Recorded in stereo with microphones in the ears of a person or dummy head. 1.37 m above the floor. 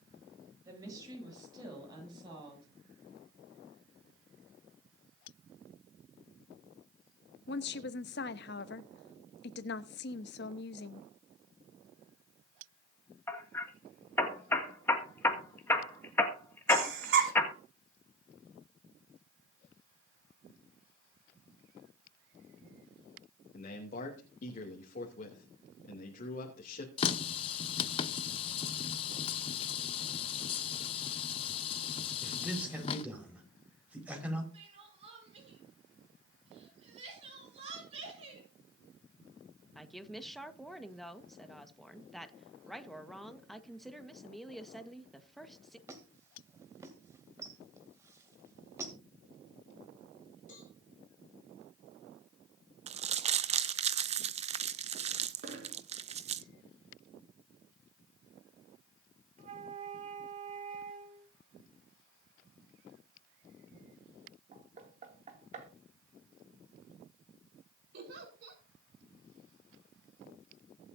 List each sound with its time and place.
0.7 s a woman speaking: 20° right (ahead or behind), 7.5 m; by 2.7 s 35° right (ahead or behind), 7.5 m
7.5 s a woman speaking: 60° left (ahead or behind), 1.0 m
13.3 s hammering: 10° left (ahead or behind), 2 m
16.7 s breathing: 75° right (ahead or behind), 4 m
23.5 s a man speaking: 45° left (ahead or behind), 2.5 m
27.0 s a running tap: 35° left (ahead or behind), 0.8 m
32.2 s a man speaking: 10° right (ahead or behind), 5 m
34.5 s crying: 40° right (ahead or behind), 6.5 m
39.8 s a woman speaking: centre (ahead or behind), 1.3 m
45.9 s a squeak: 20° right (ahead or behind), 2.5 m
50.5 s a cowbell: 45° left (ahead or behind), 7.5 m
52.9 s crumpling: 30° right (ahead or behind), 0.6 m
55.4 s a dropped coin: 55° right (ahead or behind), 5 m
59.4 s a flute: 40° right (ahead or behind), 2 m
64.5 s knocking: 45° right (ahead or behind), 2.5 m
67.9 s a giggle: 65° right (ahead or behind), 4.5 m